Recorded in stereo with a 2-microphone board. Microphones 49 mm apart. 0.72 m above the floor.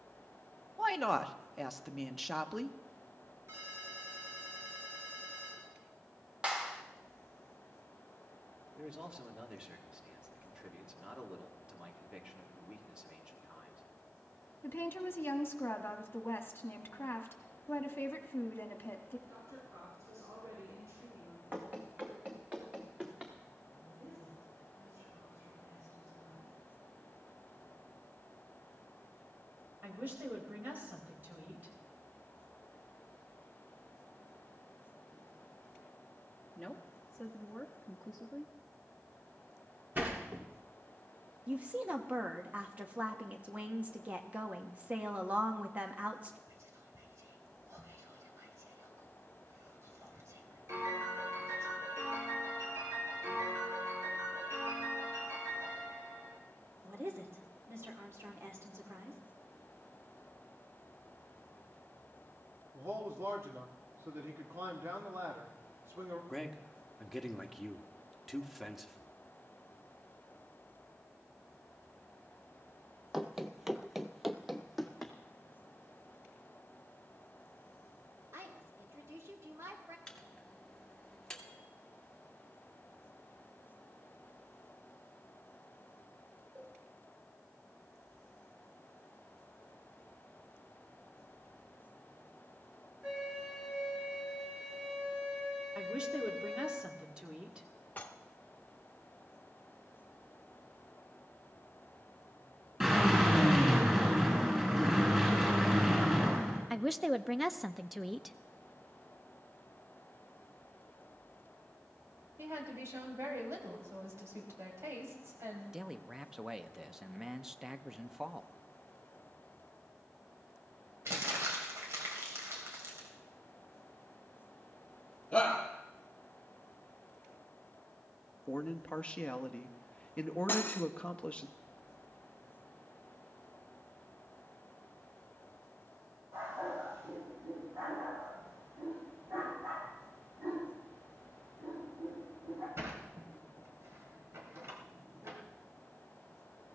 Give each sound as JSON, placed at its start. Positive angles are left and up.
{"t": 0.8, "sound": "a woman speaking", "side_deg": 0, "distance_m": 0.7}
{"t": 3.5, "sound": "a ringtone", "side_deg": -65, "distance_m": 7.0}
{"t": 6.4, "sound": "a clap", "side_deg": -20, "distance_m": 1.7}
{"t": 8.8, "sound": "a man speaking", "side_deg": -20, "distance_m": 1.8}
{"t": 14.6, "sound": "a woman speaking", "side_deg": 50, "distance_m": 1.3}
{"t": 19.3, "sound": "a woman speaking", "side_deg": -80, "distance_m": 7.5}
{"t": 21.5, "sound": "running footsteps", "side_deg": -35, "distance_m": 2.5}
{"t": 23.8, "sound": "a woman speaking", "side_deg": -85, "distance_m": 8.0}
{"t": 29.8, "sound": "a woman speaking", "side_deg": -40, "distance_m": 4.0}
{"t": 36.5, "sound": "a woman speaking", "side_deg": 5, "distance_m": 1.1}
{"t": 40.0, "sound": "a sliding door", "side_deg": -40, "distance_m": 1.9}
{"t": 41.5, "sound": "a woman speaking", "side_deg": -30, "distance_m": 1.0}
{"t": 46.5, "sound": "whispering", "side_deg": -75, "distance_m": 2.0}
{"t": 50.7, "sound": "a piano", "side_deg": -85, "distance_m": 10.0}
{"t": 56.8, "sound": "a woman speaking", "side_deg": -60, "distance_m": 2.5}
{"t": 62.7, "sound": "a man speaking", "side_deg": -55, "distance_m": 2.0}
{"t": 66.3, "sound": "a man speaking", "side_deg": -5, "distance_m": 1.1}
{"t": 73.1, "sound": "running footsteps", "side_deg": -5, "distance_m": 1.0}
{"t": 78.3, "sound": "a woman speaking", "side_deg": -60, "distance_m": 2.5}
{"t": 80.1, "sound": "a microwave", "side_deg": 15, "distance_m": 1.5}
{"t": 86.5, "sound": "a cowbell", "side_deg": -35, "distance_m": 3.0}
{"t": 93.0, "sound": "a flute", "side_deg": -20, "distance_m": 4.5}
{"t": 95.8, "sound": "a woman speaking", "side_deg": -20, "distance_m": 1.9}
{"t": 98.0, "sound": "dishes clattering", "side_deg": 35, "distance_m": 0.9}
{"t": 102.8, "sound": "a drill", "side_deg": -15, "distance_m": 6.5}
{"t": 106.7, "sound": "a woman speaking", "side_deg": 0, "distance_m": 0.5}
{"t": 112.4, "sound": "a woman speaking", "side_deg": -60, "distance_m": 3.0}
{"t": 115.7, "sound": "a man speaking", "side_deg": -10, "distance_m": 0.5}
{"t": 121.0, "sound": "crumpling", "side_deg": -60, "distance_m": 3.0}
{"t": 125.3, "sound": "a shout", "side_deg": 25, "distance_m": 5.5}
{"t": 128.5, "sound": "a man speaking", "side_deg": 25, "distance_m": 0.7}
{"t": 130.5, "sound": "cutlery clinking", "side_deg": 40, "distance_m": 0.5}
{"t": 136.3, "sound": "a dog barking", "side_deg": -65, "distance_m": 8.5}
{"t": 142.8, "sound": "a sliding door", "side_deg": -60, "distance_m": 1.9}